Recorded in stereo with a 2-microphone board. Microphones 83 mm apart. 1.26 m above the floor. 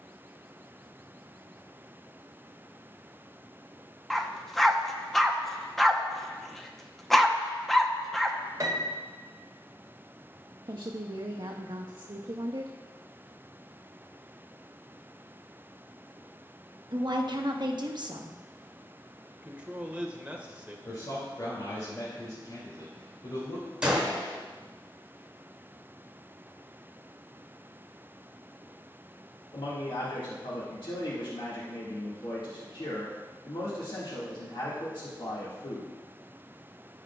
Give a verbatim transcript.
Can she be wearied out and gone to sleep, he wondered? Why cannot they do so? Control is necessary. Her soft brown eyes met his candidly, with a look. Among the objects of public utility which magic may be employed to secure, the most essential is an adequate supply of food.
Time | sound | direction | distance
4.1 | a dog barking | centre (ahead or behind) | 0.6 m
8.6 | a piano | 45° right (ahead or behind) | 1.1 m
10.7 | a woman speaking | 80° right | 0.6 m
16.9 | a woman speaking | 60° right (ahead or behind) | 0.9 m
19.4 | a man speaking | 20° right (ahead or behind) | 1.2 m
20.9 | a man speaking | 55° left (ahead or behind) | 2.5 m
23.8 | a gunshot | 10° right (ahead or behind) | 1.9 m
29.5 | a man speaking | 65° left (ahead or behind) | 1.7 m